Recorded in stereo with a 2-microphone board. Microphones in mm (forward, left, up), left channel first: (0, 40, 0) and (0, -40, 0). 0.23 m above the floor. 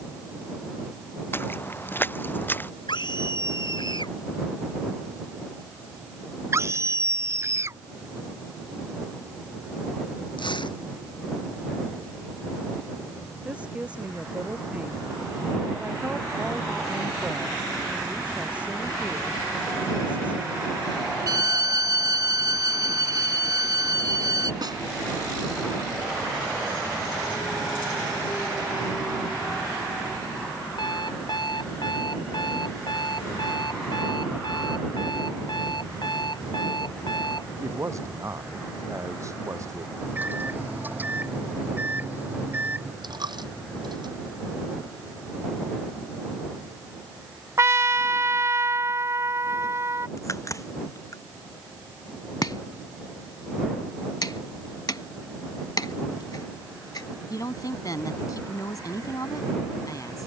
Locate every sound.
1.3 s footsteps: 30° left (ahead or behind); by 2.7 s 25° left (ahead or behind)
2.9 s a scream: 70° left (ahead or behind)
6.5 s a scream: 35° right (ahead or behind)
10.4 s tearing paper: 80° left
13.4 s a woman speaking: 15° right (ahead or behind)
21.3 s a violin: 50° right (ahead or behind)
24.6 s a snare drum: 60° right (ahead or behind)
30.8 s an alarm clock: 70° left (ahead or behind)
37.6 s a man speaking: 40° right (ahead or behind)
40.0 s a microwave: 25° right (ahead or behind)
43.0 s a dropped coin: 65° right (ahead or behind)
47.6 s a trumpet: 40° right (ahead or behind)
50.2 s a crack: 40° left (ahead or behind)
52.4 s chopping: 55° left (ahead or behind)
57.3 s a woman speaking: 50° left (ahead or behind)